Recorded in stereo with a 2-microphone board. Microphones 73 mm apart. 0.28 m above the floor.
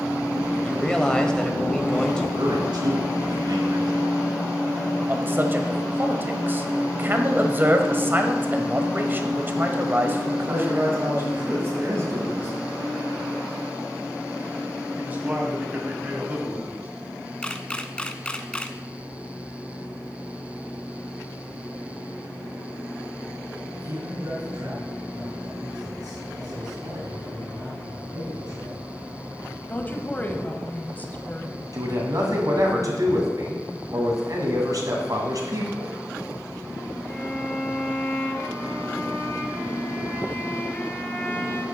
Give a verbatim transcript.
You realize that if we're going to on the subject of politics, Campbell observed a silence and moderation which might arise from country. Don't you worry about me, Missus Bird. It would have nothing whatever to do with me, or with any of her stepfather's people.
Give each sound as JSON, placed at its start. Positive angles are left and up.
{"t": 0.6, "sound": "a man speaking", "side_deg": 10, "distance_m": 1.1}
{"t": 2.4, "sound": "a man speaking", "side_deg": -75, "distance_m": 3.5}
{"t": 5.1, "sound": "a man speaking", "side_deg": -30, "distance_m": 1.0}
{"t": 10.5, "sound": "a man speaking", "side_deg": -35, "distance_m": 4.5}
{"t": 15.0, "sound": "a man speaking", "side_deg": -25, "distance_m": 1.8}
{"t": 17.4, "sound": "a camera shutter", "side_deg": 15, "distance_m": 0.6}
{"t": 23.7, "sound": "a man speaking", "side_deg": -65, "distance_m": 3.5}
{"t": 29.7, "sound": "a woman speaking", "side_deg": 25, "distance_m": 1.1}
{"t": 31.7, "sound": "a man speaking", "side_deg": -55, "distance_m": 2.0}
{"t": 37.1, "sound": "a violin", "side_deg": 30, "distance_m": 1.8}